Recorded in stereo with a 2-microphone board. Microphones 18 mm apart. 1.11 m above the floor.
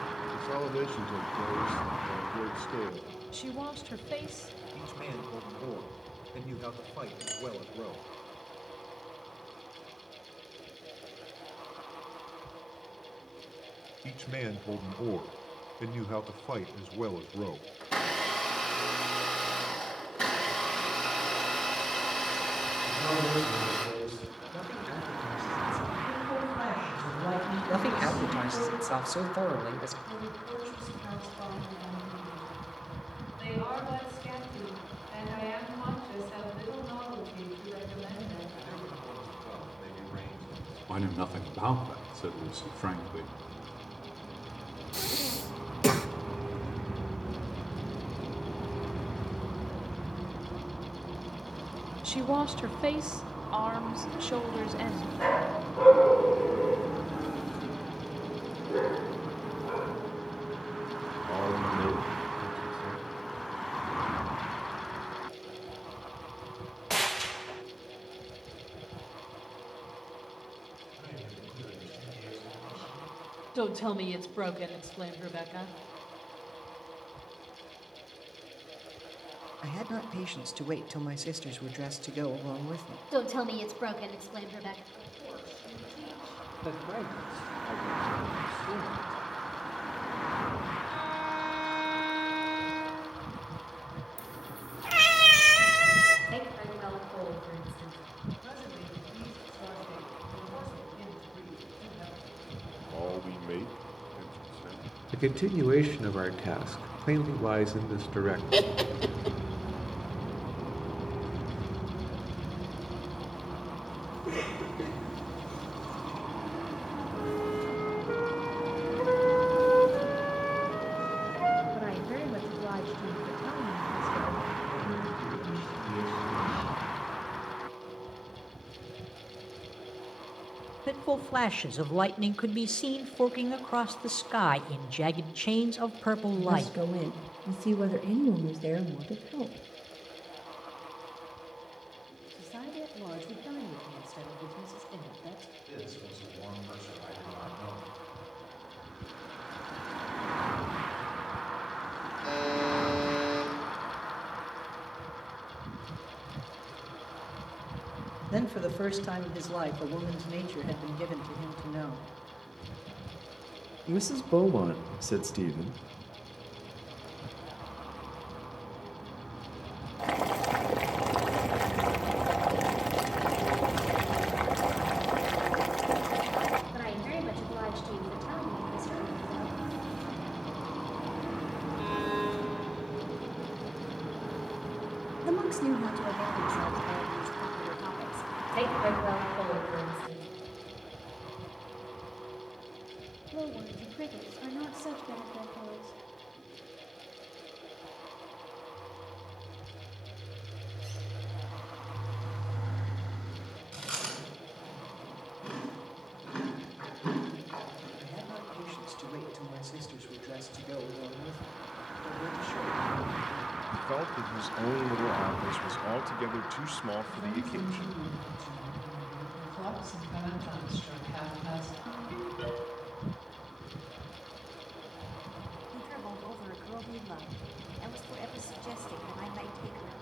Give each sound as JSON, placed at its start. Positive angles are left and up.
{"t": 0.3, "sound": "a man speaking", "side_deg": 70, "distance_m": 0.8}
{"t": 3.3, "sound": "a woman speaking", "side_deg": 30, "distance_m": 0.7}
{"t": 4.7, "sound": "a man speaking", "side_deg": 10, "distance_m": 1.2}
{"t": 7.2, "sound": "a clink", "side_deg": -25, "distance_m": 0.9}
{"t": 14.0, "sound": "a man speaking", "side_deg": 45, "distance_m": 0.5}
{"t": 17.8, "sound": "a blender", "side_deg": 65, "distance_m": 3.5}
{"t": 22.9, "sound": "a man speaking", "side_deg": 75, "distance_m": 5.5}
{"t": 24.5, "sound": "a man speaking", "side_deg": 15, "distance_m": 4.0}
{"t": 26.1, "sound": "a man speaking", "side_deg": 70, "distance_m": 6.5}
{"t": 27.7, "sound": "a man speaking", "side_deg": 15, "distance_m": 1.0}
{"t": 30.1, "sound": "a woman speaking", "side_deg": 70, "distance_m": 8.5}
{"t": 33.4, "sound": "a woman speaking", "side_deg": 35, "distance_m": 7.0}
{"t": 38.5, "sound": "a man speaking", "side_deg": 90, "distance_m": 4.5}
{"t": 40.9, "sound": "a man speaking", "side_deg": -25, "distance_m": 0.9}
{"t": 44.9, "sound": "breathing", "side_deg": 15, "distance_m": 0.9}
{"t": 52.0, "sound": "a woman speaking", "side_deg": -50, "distance_m": 0.5}
{"t": 55.2, "sound": "a dog barking", "side_deg": 75, "distance_m": 4.0}
{"t": 61.2, "sound": "a man speaking", "side_deg": -70, "distance_m": 1.2}
{"t": 66.9, "sound": "a gunshot", "side_deg": 20, "distance_m": 0.5}
{"t": 71.0, "sound": "a man speaking", "side_deg": 35, "distance_m": 7.0}
{"t": 73.5, "sound": "a woman speaking", "side_deg": 70, "distance_m": 1.1}
{"t": 79.6, "sound": "a man speaking", "side_deg": -30, "distance_m": 0.6}
{"t": 83.1, "sound": "a woman speaking", "side_deg": 80, "distance_m": 1.3}
{"t": 84.9, "sound": "a woman speaking", "side_deg": 85, "distance_m": 7.5}
{"t": 86.6, "sound": "a man speaking", "side_deg": 35, "distance_m": 1.6}
{"t": 90.9, "sound": "a violin", "side_deg": 75, "distance_m": 6.0}
{"t": 94.2, "sound": "a cat meowing", "side_deg": 10, "distance_m": 1.5}
{"t": 96.3, "sound": "a woman speaking", "side_deg": 20, "distance_m": 5.0}
{"t": 98.4, "sound": "a man speaking", "side_deg": 70, "distance_m": 6.0}
{"t": 102.9, "sound": "a man speaking", "side_deg": 0, "distance_m": 0.8}
{"t": 105.1, "sound": "a man speaking", "side_deg": -45, "distance_m": 0.7}
{"t": 108.5, "sound": "laughter", "side_deg": 40, "distance_m": 0.9}
{"t": 114.1, "sound": "a cough", "side_deg": 65, "distance_m": 2.0}
{"t": 117.1, "sound": "a flute", "side_deg": 75, "distance_m": 1.2}
{"t": 121.7, "sound": "a woman speaking", "side_deg": 10, "distance_m": 0.6}
{"t": 124.6, "sound": "a man speaking", "side_deg": 85, "distance_m": 6.5}
{"t": 130.9, "sound": "a man speaking", "side_deg": 50, "distance_m": 0.5}
{"t": 136.3, "sound": "a woman speaking", "side_deg": -15, "distance_m": 0.7}
{"t": 142.3, "sound": "a woman speaking", "side_deg": 15, "distance_m": 1.0}
{"t": 145.7, "sound": "a man speaking", "side_deg": 60, "distance_m": 6.5}
{"t": 152.2, "sound": "a buzzer", "side_deg": 80, "distance_m": 8.0}
{"t": 158.3, "sound": "a man speaking", "side_deg": 20, "distance_m": 1.1}
{"t": 163.9, "sound": "a man speaking", "side_deg": 15, "distance_m": 0.7}
{"t": 170.0, "sound": "boiling", "side_deg": -5, "distance_m": 0.7}
{"t": 176.7, "sound": "a woman speaking", "side_deg": 25, "distance_m": 2.5}
{"t": 181.8, "sound": "a violin", "side_deg": 5, "distance_m": 2.5}
{"t": 185.2, "sound": "a woman speaking", "side_deg": 45, "distance_m": 1.4}
{"t": 188.5, "sound": "a woman speaking", "side_deg": 65, "distance_m": 4.0}
{"t": 193.3, "sound": "a woman speaking", "side_deg": 25, "distance_m": 1.7}
{"t": 198.7, "sound": "a bird", "side_deg": 25, "distance_m": 5.5}
{"t": 203.7, "sound": "chewing", "side_deg": 70, "distance_m": 6.0}
{"t": 208.0, "sound": "a man speaking", "side_deg": 35, "distance_m": 2.0}
{"t": 213.7, "sound": "a man speaking", "side_deg": -5, "distance_m": 0.5}
{"t": 217.1, "sound": "a woman speaking", "side_deg": 50, "distance_m": 2.5}
{"t": 219.4, "sound": "a woman speaking", "side_deg": 70, "distance_m": 6.0}
{"t": 221.8, "sound": "a ringtone", "side_deg": 55, "distance_m": 5.5}
{"t": 225.7, "sound": "a woman speaking", "side_deg": 70, "distance_m": 1.4}